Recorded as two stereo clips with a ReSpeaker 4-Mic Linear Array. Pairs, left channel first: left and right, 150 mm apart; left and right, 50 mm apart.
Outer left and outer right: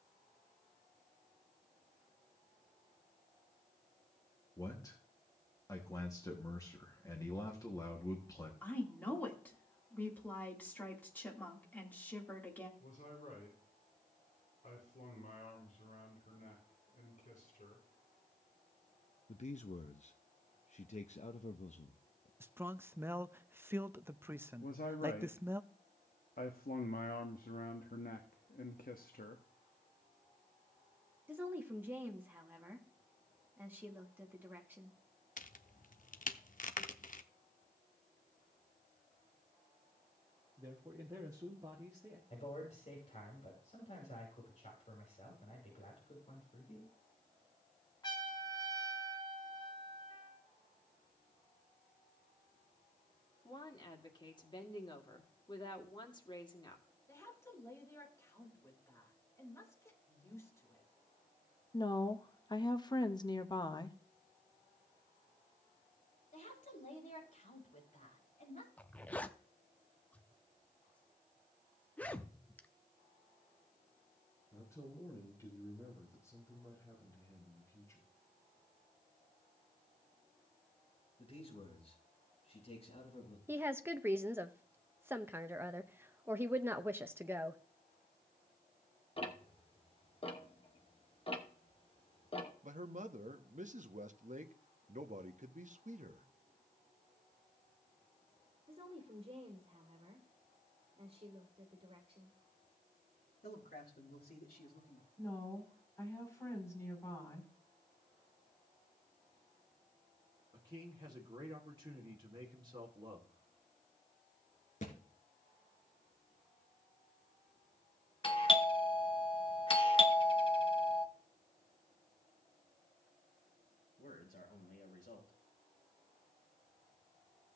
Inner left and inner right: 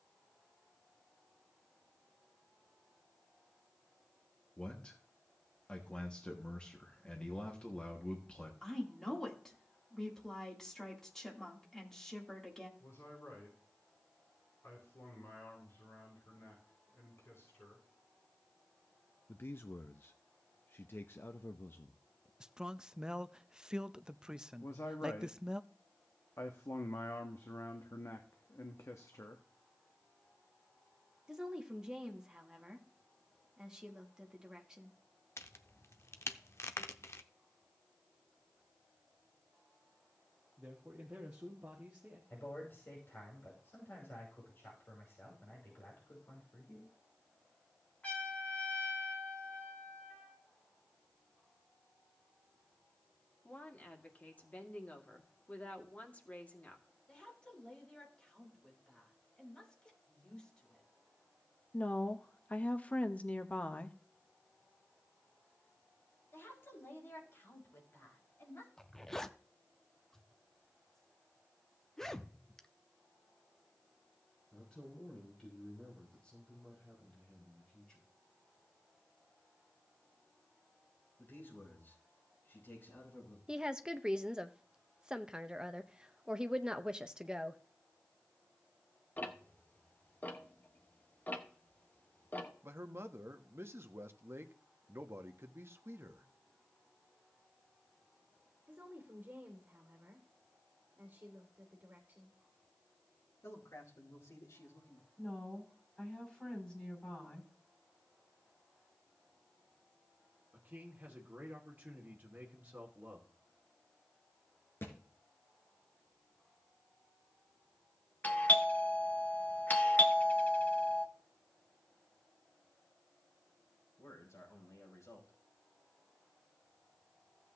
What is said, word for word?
What? I glanced at Mercer, and he laughed aloud with pleasure. "I know it," replied Striped Chipmunk and shivered again. Was I right? I flung my arms around her neck and kissed her. With these words, she takes out of her bosom. A strong smell filled the prison. Was I right? Like the smell? I flung my arms around her neck and kissed her. It was only from James, however, as she looked at the direction. Therefore, in very soon bodies stay at. I go over to steak time, but sometimes I cook a chop for myself, and I'd be glad to cook one for you. One advocates bending over without once raising up. They have to lay their account with that and must get used to it. No, I have friends nearby. They have to lay their account with that and must. Not till morning did he remember that something might happen to him in the future. With these words, she takes out of her book. He has good reasons of some kind or other, or he would not wish us to go. By her mother, Missus Westlake, nobody could be sweeter. It was only from James, however, as she looked at the direction. Philip Craftsman will see that she is looking. No, I have friends nearby. A king has a great opportunity to make himself loved. Words are only a result.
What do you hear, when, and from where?
4.6 s a man speaking: 20° left (ahead or behind), 1.6 m
8.6 s a woman speaking: 10° left (ahead or behind), 2.5 m
12.8 s a man speaking: 55° left (ahead or behind), 6.5 m
19.3 s a man speaking: 50° left (ahead or behind), 0.6 m
22.4 s a man speaking: 15° right (ahead or behind), 0.5 m
24.6 s a man speaking: 65° left (ahead or behind), 1.0 m
31.3 s a woman speaking: 10° right (ahead or behind), 1.8 m
35.4 s a crack: 55° left (ahead or behind), 0.7 m
40.6 s a man speaking: 20° right (ahead or behind), 1.5 m
42.3 s a man speaking: 45° left (ahead or behind), 5.5 m
48.0 s a trumpet: 30° left (ahead or behind), 4 m
53.5 s a woman speaking: 30° left (ahead or behind), 1.8 m
57.1 s a woman speaking: 20° left (ahead or behind), 3 m
61.7 s a woman speaking: 25° left (ahead or behind), 0.9 m
66.3 s a woman speaking: 55° left (ahead or behind), 5 m
68.8 s a zipper: 10° left (ahead or behind), 0.7 m
74.5 s a man speaking: 20° left (ahead or behind), 5 m
81.2 s a man speaking: 40° left (ahead or behind), 7.5 m
83.5 s a woman speaking: 15° right (ahead or behind), 0.8 m
89.2 s ticking: 35° left (ahead or behind), 1.1 m
92.6 s a man speaking: 50° right (ahead or behind), 0.9 m
98.7 s a woman speaking: 40° right (ahead or behind), 2.5 m
103.4 s a man speaking: 75° left (ahead or behind), 3 m
105.2 s a woman speaking: 15° left (ahead or behind), 6.5 m
110.5 s a man speaking: 30° right (ahead or behind), 2.0 m
114.8 s a thud: 50° left (ahead or behind), 3 m
118.2 s a doorbell: 35° left (ahead or behind), 1.1 m
124.0 s a man speaking: 75° left (ahead or behind), 5.5 m